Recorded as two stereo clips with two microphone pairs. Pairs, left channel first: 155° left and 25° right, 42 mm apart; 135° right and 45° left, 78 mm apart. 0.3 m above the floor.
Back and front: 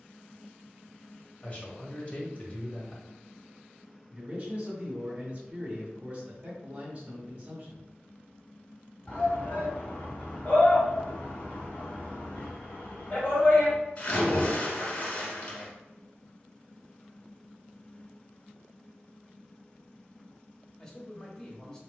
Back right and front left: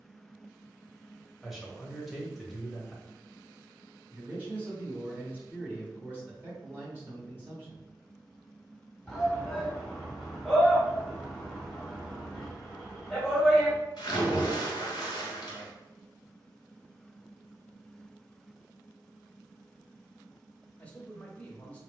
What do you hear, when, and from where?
1.4 s a man speaking: 135° left, 1.1 m
4.1 s a man speaking: 5° right, 1.2 m
9.1 s a shout: 145° left, 1.9 m
14.0 s a splash: 155° right, 1.4 m
20.8 s a man speaking: 170° right, 0.9 m